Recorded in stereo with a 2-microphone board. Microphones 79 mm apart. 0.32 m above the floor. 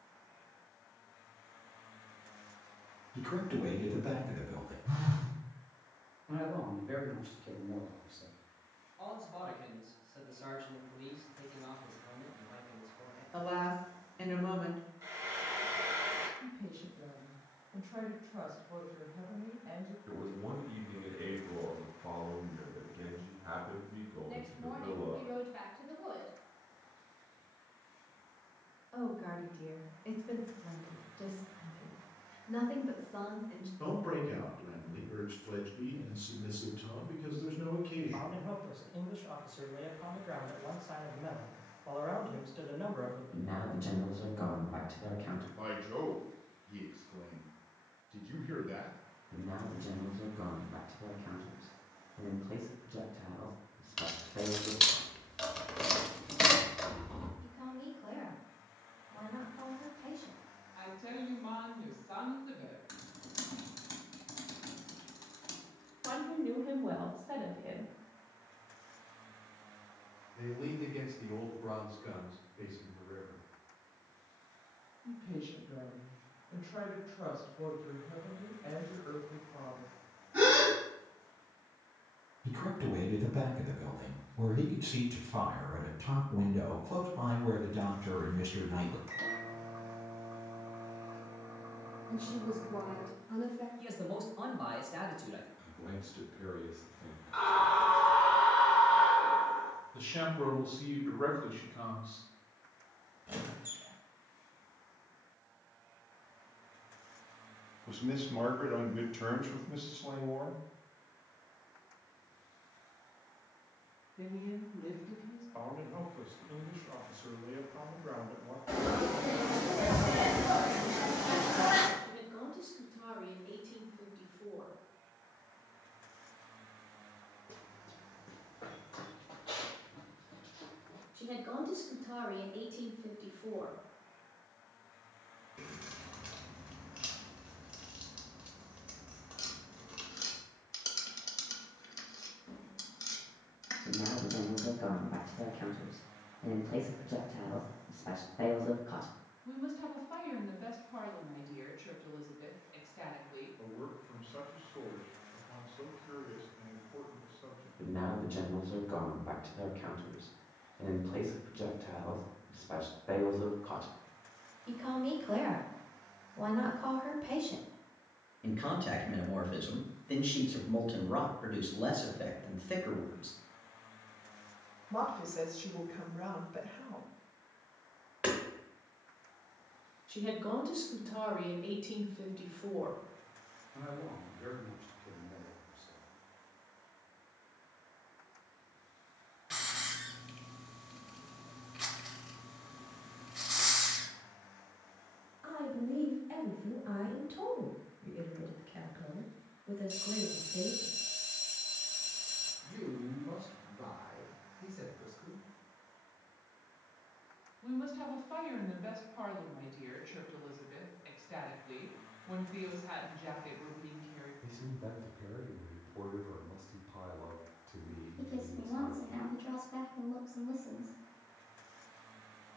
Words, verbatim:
He crept away to the back of the building. And I will. I'm very much to kill more, obviously. All Zvotikins, said the sergeant of police, taking off his helmet and wiping his forehead. Alas, in a moment. Be patient, darling, and try to trust both your heavenly and your... It was one evening in April of the following year that Genji happened to be going Next to the morning, villa. We rode back to the wood. Oh, Guardy dear, it's been splendid, just splendid. Nothing but sun and... Don't break out, Langley, urged Fledgeby in a submissive tone, because there's no occasion. Bound and helpless, an English officer lay upon the ground at one side of the meadow, while around him stood a number of the... Now the generals are gone back to their count. By Jove, he exclaimed. Did you hear that? Now the generals are gone back to their counters, and in place of projectiles, the spiked trails of thought. You call me Clara. Why not call her Patient? I tell you, man, your son's the best. One who knew him well said of him. They leaned against the old bronze guns facing the river. Be patient, darling, and try to trust both your heavenly and your earthly father. He crept away to the back of the building, where he could see to fire at a top window close by where the doctor and Mister Knightley... And she was quiet, unaffected. He has the most unbiased attitude, I think. I glanced at Perius and think. The chaperone will see you directly she comes. Was Miss Margaret on good terms with Missus Langwarren? Finian lifted his... Bound and helpless, the English officer lay upon the ground at one... She had gone to Scutari in eighteen fifty-four. She had gone to Scutari in eighteen fifty-four. And now the generals are gone back to their counters, and in place of projectiles, dispatched bales of cotton. We must have a fire in the best parlor, my dear, chirped Elizabeth, ecstatically. A work from such a source upon so curious and important a subject. But now the generals are gone back to their counters, and in place of projectiles, dispatched bales of cotton. You call me Clara. Why not call her Patient? In contact metamorphism, thin sheets of molten rock produce less effect than thicker ones. Motka says she will come round, but how? She had gone to Scutari in eighteen fifty-four. And I long very much to kill more, obviously. I believe everything I am told, reiterated the caterpillar, with as grave a face. You must ride, he said briskly. We must have a fire in the best parlor, my dear, chirped Elizabeth, ecstatically, when Theo's hat and jacket were being carried. They soon bent to Perry and reported our musty pile up to me. He kissed me once, and now he draws back and looks and listens.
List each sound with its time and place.
3.1 s a man speaking: 20° left (ahead or behind), 1.6 m; by 4.8 s 20° right (ahead or behind), 1.7 m
4.8 s a phone buzzing: 30° right (ahead or behind), 1.3 m
6.3 s a man speaking: centre (ahead or behind), 1.1 m
9.0 s a man speaking: 5° left (ahead or behind), 1.9 m
13.3 s a woman speaking: 15° left (ahead or behind), 0.9 m
15.0 s frying: 35° right (ahead or behind), 0.7 m
16.4 s a woman speaking: 45° right (ahead or behind), 1.2 m
20.1 s a man speaking: 40° right (ahead or behind), 1.7 m
24.2 s a woman speaking: 10° left (ahead or behind), 1.5 m
28.9 s a woman speaking: 20° left (ahead or behind), 0.9 m
33.8 s a man speaking: 25° left (ahead or behind), 1.6 m
38.1 s a man speaking: 5° right (ahead or behind), 1.0 m
43.3 s a man speaking: 35° left (ahead or behind), 1.6 m
45.6 s a man speaking: 15° right (ahead or behind), 1.1 m
49.3 s a man speaking: 25° right (ahead or behind), 1.7 m
54.0 s keys jangling: 5° left (ahead or behind), 0.5 m
57.4 s a woman speaking: 55° left (ahead or behind), 2.0 m
60.8 s a woman speaking: 55° left (ahead or behind), 1.9 m
62.9 s typing on a keyboard: 55° left (ahead or behind), 0.6 m
66.0 s a woman speaking: 25° right (ahead or behind), 0.9 m
70.3 s a man speaking: 55° left (ahead or behind), 2.0 m
75.0 s a woman speaking: 40° left (ahead or behind), 1.5 m
80.3 s a gasp: 20° right (ahead or behind), 1.4 m
82.4 s a man speaking: 40° right (ahead or behind), 1.3 m
89.1 s a microwave: 35° right (ahead or behind), 0.8 m
92.1 s a woman speaking: 20° left (ahead or behind), 1.2 m
93.8 s a man speaking: 5° right (ahead or behind), 1.0 m
95.6 s a man speaking: 5° right (ahead or behind), 1.5 m
97.3 s a scream: 10° left (ahead or behind), 1.2 m
99.9 s a man speaking: 30° left (ahead or behind), 1.2 m
103.3 s a squeak: 25° right (ahead or behind), 0.7 m
107.9 s a man speaking: centre (ahead or behind), 1.0 m
114.2 s a woman speaking: 35° left (ahead or behind), 1.6 m
115.5 s a man speaking: 15° right (ahead or behind), 0.9 m
118.7 s frying: 40° left (ahead or behind), 1.3 m
122.0 s a woman speaking: 20° left (ahead or behind), 1.1 m
127.5 s running footsteps: 20° left (ahead or behind), 0.7 m; by 131.0 s 80° left, 1.9 m
131.1 s a woman speaking: 25° right (ahead or behind), 1.1 m
135.6 s keys jangling: 15° right (ahead or behind), 0.7 m
139.4 s tapping: 45° left (ahead or behind), 0.5 m
143.8 s a man speaking: 50° left (ahead or behind), 1.3 m
149.4 s a woman speaking: 45° left (ahead or behind), 1.7 m
153.6 s a man speaking: 15° left (ahead or behind), 1.1 m
157.8 s a man speaking: 25° left (ahead or behind), 1.1 m
164.7 s a woman speaking: 10° right (ahead or behind), 0.9 m
168.4 s a man speaking: 20° left (ahead or behind), 0.9 m
174.9 s a woman speaking: 10° left (ahead or behind), 1.1 m
178.2 s hammering: 20° right (ahead or behind), 1.0 m
180.1 s a woman speaking: 15° left (ahead or behind), 1.1 m
183.7 s a man speaking: 15° left (ahead or behind), 0.9 m
189.5 s a hiss: centre (ahead or behind), 0.6 m
195.4 s a woman speaking: 25° right (ahead or behind), 1.2 m
199.9 s a bell: 20° right (ahead or behind), 1.0 m
202.6 s a man speaking: 15° right (ahead or behind), 1.3 m
207.6 s a woman speaking: 5° left (ahead or behind), 1.7 m
214.4 s a man speaking: 35° right (ahead or behind), 1.0 m
218.2 s a woman speaking: 40° left (ahead or behind), 1.4 m